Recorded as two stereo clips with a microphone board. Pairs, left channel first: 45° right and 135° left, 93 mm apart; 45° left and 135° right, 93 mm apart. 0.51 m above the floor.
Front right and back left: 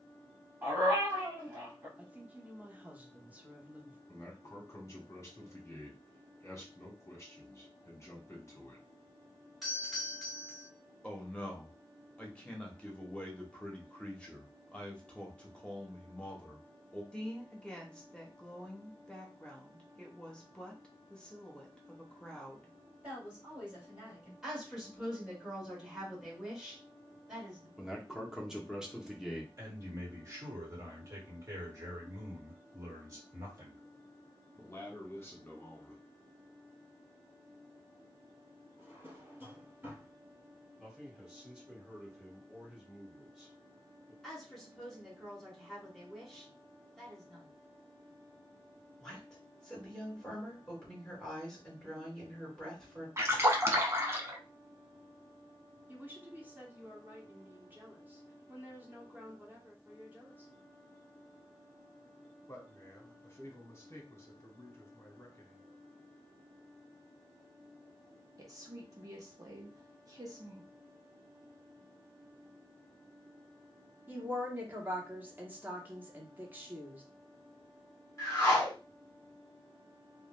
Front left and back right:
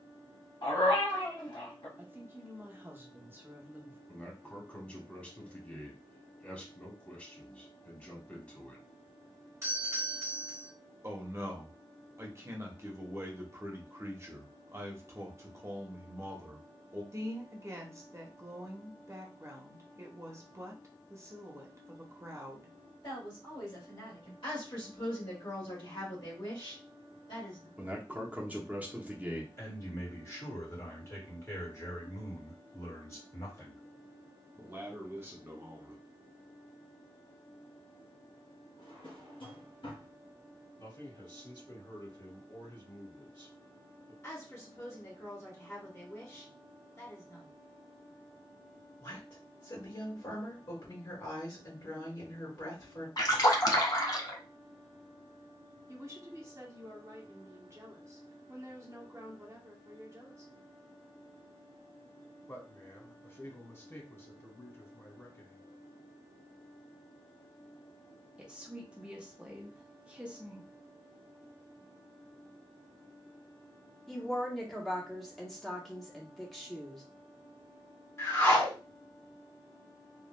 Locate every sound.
0.6 s a dog barking: 75° left, 1.2 m
2.0 s a woman speaking: 170° right, 0.7 m
4.1 s a man speaking: 20° right, 1.0 m
9.6 s a doorbell: 140° right, 1.4 m
11.0 s a man speaking: 115° right, 0.8 m
17.1 s a woman speaking: 120° right, 0.8 m
23.0 s a woman speaking: 60° left, 2 m
24.4 s a woman speaking: 50° left, 1.8 m
27.8 s a man speaking: 160° right, 0.6 m
29.6 s a man speaking: 95° left, 1.4 m
34.6 s a man speaking: 90° right, 1.0 m
38.8 s a drawer: 70° left, 1.9 m
40.8 s a man speaking: 55° left, 2.0 m
44.2 s a woman speaking: 40° left, 1.2 m
49.0 s a woman speaking: 35° left, 1.7 m
53.2 s a splash: 80° left, 0.6 m
55.9 s a woman speaking: 165° right, 0.9 m
62.5 s a man speaking: straight ahead, 0.8 m
68.4 s a woman speaking: 150° left, 0.8 m
74.1 s a woman speaking: 130° left, 0.8 m
78.2 s a whoosh: straight ahead, 1.1 m